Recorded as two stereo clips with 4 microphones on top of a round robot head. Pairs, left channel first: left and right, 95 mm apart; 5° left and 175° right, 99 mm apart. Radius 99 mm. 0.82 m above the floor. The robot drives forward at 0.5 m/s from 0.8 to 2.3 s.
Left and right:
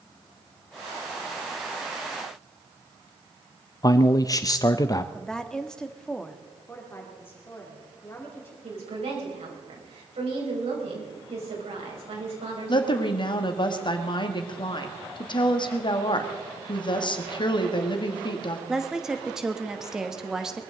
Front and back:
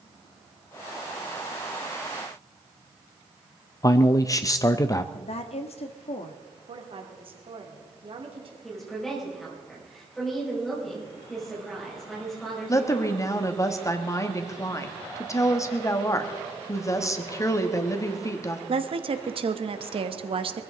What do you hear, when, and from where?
3.8 s a man speaking: 50° left, 0.6 m
5.1 s a woman speaking: 5° left, 1.4 m
6.7 s a woman speaking: 160° left, 2.5 m
8.6 s a woman speaking: 85° right, 5.5 m
12.7 s a woman speaking: 60° left, 1.7 m
18.7 s a woman speaking: 175° right, 1.2 m